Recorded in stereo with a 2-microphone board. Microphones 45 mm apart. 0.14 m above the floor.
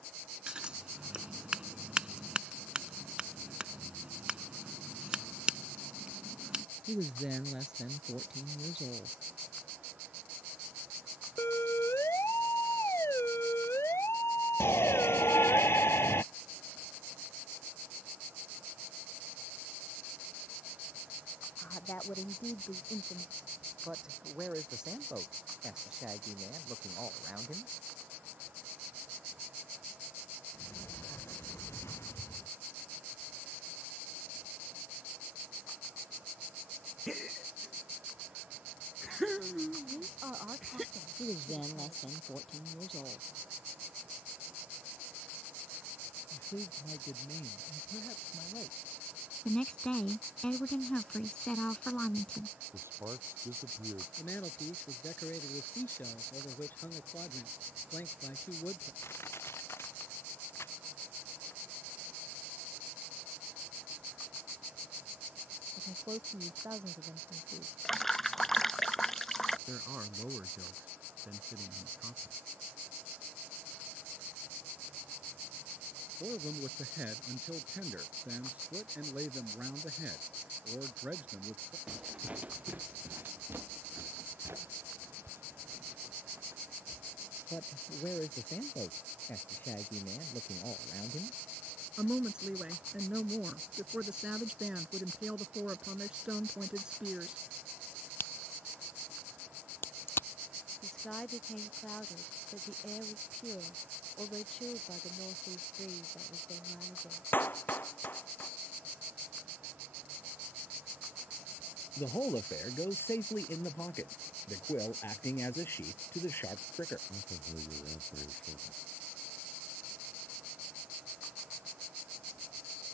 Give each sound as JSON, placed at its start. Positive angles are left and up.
{"t": 0.5, "sound": "scissors", "side_deg": -25}
{"t": 6.9, "sound": "a woman speaking", "side_deg": -15}
{"t": 11.4, "sound": "a siren", "side_deg": 65}
{"t": 14.6, "sound": "a shout", "side_deg": 65}
{"t": 21.6, "sound": "a woman speaking", "side_deg": 50}
{"t": 23.9, "sound": "a man speaking", "side_deg": -20}
{"t": 30.5, "sound": "a sliding door", "side_deg": 70}
{"t": 37.1, "sound": "a gasp", "side_deg": -5}
{"t": 39.9, "sound": "a woman speaking", "side_deg": -35}
{"t": 41.2, "sound": "a woman speaking", "side_deg": 5}
{"t": 46.3, "sound": "a man speaking", "side_deg": 55}
{"t": 49.5, "sound": "a woman speaking", "side_deg": 20}
{"t": 52.7, "sound": "a man speaking", "side_deg": -70}
{"t": 54.2, "sound": "a man speaking", "side_deg": 50}
{"t": 59.0, "sound": "crushing", "side_deg": 75}
{"t": 65.8, "sound": "a woman speaking", "side_deg": -65}
{"t": 67.8, "sound": "dripping", "side_deg": 5}
{"t": 69.7, "sound": "a man speaking", "side_deg": -30}
{"t": 76.2, "sound": "a man speaking", "side_deg": -35}
{"t": 81.9, "sound": "footsteps", "side_deg": -25}
{"t": 87.5, "sound": "a man speaking", "side_deg": 45}
{"t": 92.0, "sound": "a woman speaking", "side_deg": -20}
{"t": 98.2, "sound": "a crack", "side_deg": 60}
{"t": 100.8, "sound": "a woman speaking", "side_deg": 10}
{"t": 107.3, "sound": "a clap", "side_deg": 50}
{"t": 112.0, "sound": "a man speaking", "side_deg": 60}
{"t": 117.1, "sound": "a man speaking", "side_deg": 20}